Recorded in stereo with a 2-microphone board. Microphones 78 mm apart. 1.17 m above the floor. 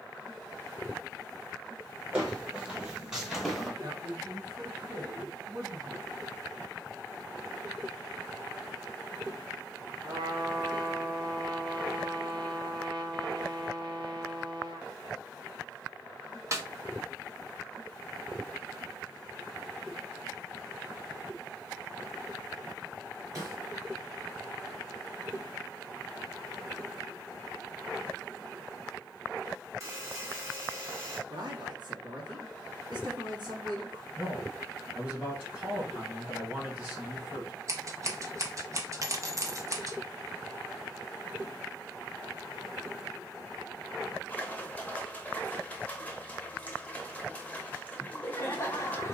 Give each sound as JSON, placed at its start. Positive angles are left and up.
{"t": 2.1, "sound": "footsteps", "side_deg": -15, "distance_m": 1.6}
{"t": 3.8, "sound": "a man speaking", "side_deg": -50, "distance_m": 1.1}
{"t": 10.0, "sound": "a trumpet", "side_deg": -70, "distance_m": 1.1}
{"t": 16.5, "sound": "a snare drum", "side_deg": -40, "distance_m": 1.0}
{"t": 23.4, "sound": "a snare drum", "side_deg": -45, "distance_m": 2.5}
{"t": 29.8, "sound": "a buzzer", "side_deg": -35, "distance_m": 1.9}
{"t": 31.3, "sound": "a man speaking", "side_deg": -65, "distance_m": 2.5}
{"t": 34.2, "sound": "a man speaking", "side_deg": -25, "distance_m": 2.0}
{"t": 37.7, "sound": "scissors", "side_deg": -40, "distance_m": 0.9}
{"t": 39.0, "sound": "a dropped coin", "side_deg": -40, "distance_m": 0.6}
{"t": 44.3, "sound": "a splash", "side_deg": 20, "distance_m": 0.8}
{"t": 48.0, "sound": "laughter", "side_deg": 30, "distance_m": 0.7}